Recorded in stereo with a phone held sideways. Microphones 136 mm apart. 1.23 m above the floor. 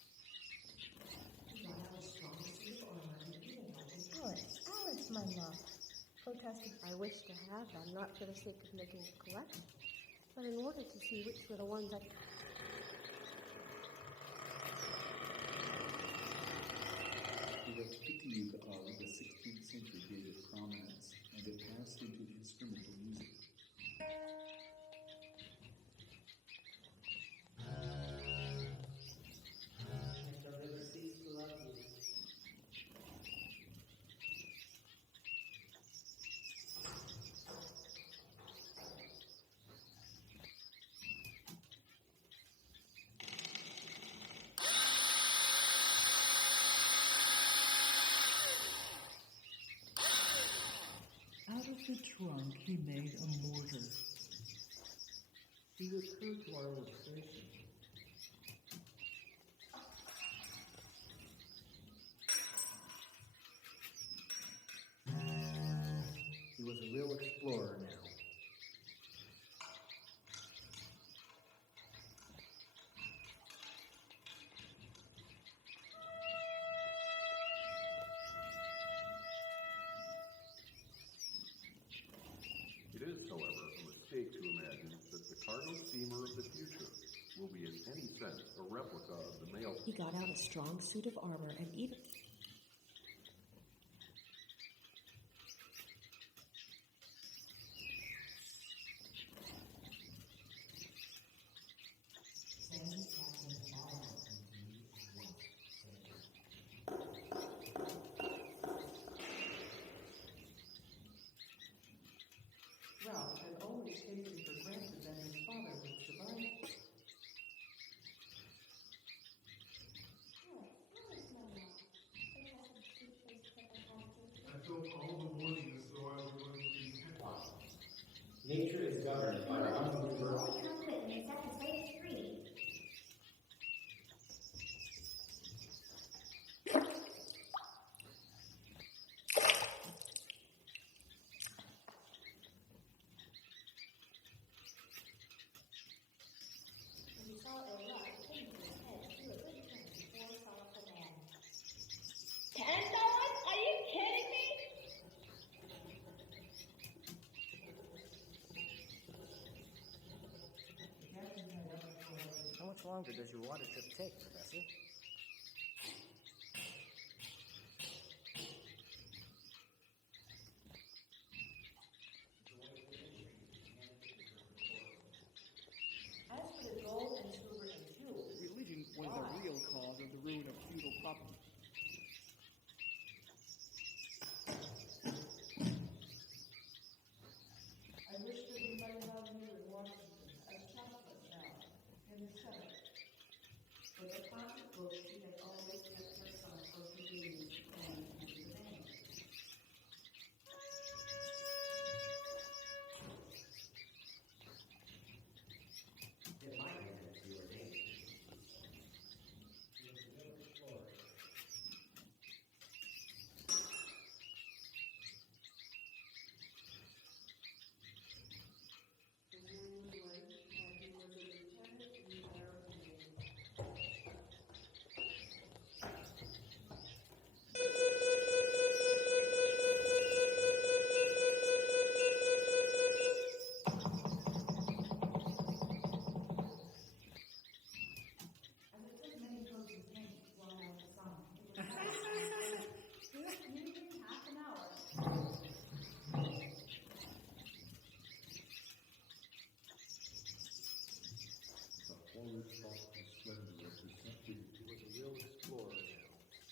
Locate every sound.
1.5 s a woman speaking: 5° right (ahead or behind), 6 m
4.1 s a woman speaking: 10° left (ahead or behind), 0.7 m
6.8 s a woman speaking: 30° right (ahead or behind), 0.5 m
12.1 s a squeak: 45° left (ahead or behind), 3.5 m
17.6 s a man speaking: 70° right (ahead or behind), 1.4 m
24.0 s a guitar: 80° right, 1.1 m
27.6 s a phone buzzing: 5° left (ahead or behind), 5 m
30.2 s a man speaking: 70° right (ahead or behind), 3.5 m
36.6 s a cupboard door: 65° right (ahead or behind), 2.5 m
43.2 s frying: 55° right (ahead or behind), 1.9 m
44.6 s a drill: 35° right (ahead or behind), 0.8 m
51.5 s a woman speaking: 75° right (ahead or behind), 0.8 m
55.8 s a man speaking: 50° right (ahead or behind), 0.9 m
59.7 s a doorbell: 30° left (ahead or behind), 3.5 m
65.1 s a phone buzzing: 20° left (ahead or behind), 1.4 m
66.6 s a man speaking: 20° left (ahead or behind), 1.5 m
69.6 s keys jangling: centre (ahead or behind), 7 m
75.9 s a trumpet: 35° left (ahead or behind), 3.5 m
82.9 s a man speaking: 10° right (ahead or behind), 1.3 m
89.9 s a woman speaking: 60° right (ahead or behind), 0.7 m
92.0 s keys jangling: 60° left (ahead or behind), 1.4 m
97.5 s a bird: 65° right (ahead or behind), 4 m
102.6 s a man speaking: 60° right (ahead or behind), 5 m
106.9 s dripping: 60° right (ahead or behind), 3 m
109.2 s an explosion: 5° left (ahead or behind), 5.5 m
113.0 s a woman speaking: 10° left (ahead or behind), 3.5 m
116.6 s a snare drum: 65° right (ahead or behind), 0.6 m
120.4 s a woman speaking: 60° left (ahead or behind), 2.5 m
124.5 s a man speaking: 75° right (ahead or behind), 7 m
127.2 s a man speaking: 55° right (ahead or behind), 3 m
129.3 s a woman speaking: 60° right (ahead or behind), 6 m
134.1 s running footsteps: 15° left (ahead or behind), 3 m; by 136.6 s 5° left (ahead or behind), 4.5 m
136.7 s a splash: 65° left (ahead or behind), 0.7 m
141.6 s a crack: 85° right, 1.5 m
147.2 s a woman speaking: 50° left (ahead or behind), 3 m
152.6 s a shout: 50° left (ahead or behind), 1.4 m
154.7 s writing: 45° right (ahead or behind), 2.5 m
161.0 s a woman speaking: 10° left (ahead or behind), 7 m
162.6 s a man speaking: 20° right (ahead or behind), 0.8 m
165.8 s tape being pulled: 15° left (ahead or behind), 6.5 m
172.4 s a man speaking: 10° left (ahead or behind), 5.5 m
176.3 s a woman speaking: 55° right (ahead or behind), 2.5 m
178.4 s a man speaking: 70° left (ahead or behind), 0.6 m
184.2 s tape being pulled: 70° right (ahead or behind), 1.4 m
188.1 s a woman speaking: 65° right (ahead or behind), 7.5 m
194.0 s a woman speaking: 80° right, 6 m
200.5 s a trumpet: 40° left (ahead or behind), 2 m
202.9 s a gunshot: 50° left (ahead or behind), 4 m
206.4 s a man speaking: 65° left (ahead or behind), 3 m
209.8 s a man speaking: 90° right, 4.5 m
213.5 s breaking glass: 85° right, 5.5 m
219.3 s a woman speaking: 45° right (ahead or behind), 3 m
222.2 s running footsteps: 60° left (ahead or behind), 4 m; by 227.3 s 20° right (ahead or behind), 2.5 m
227.6 s an alarm: 60° left (ahead or behind), 4.5 m
233.7 s knocking: 45° right (ahead or behind), 0.7 m
238.7 s a woman speaking: 85° right, 4 m
241.6 s laughter: 70° right (ahead or behind), 1.2 m
243.5 s a woman speaking: 5° right (ahead or behind), 3 m
244.9 s a crack: 15° right (ahead or behind), 3 m
251.7 s a man speaking: 45° left (ahead or behind), 1.4 m
254.6 s a man speaking: 45° right (ahead or behind), 1.2 m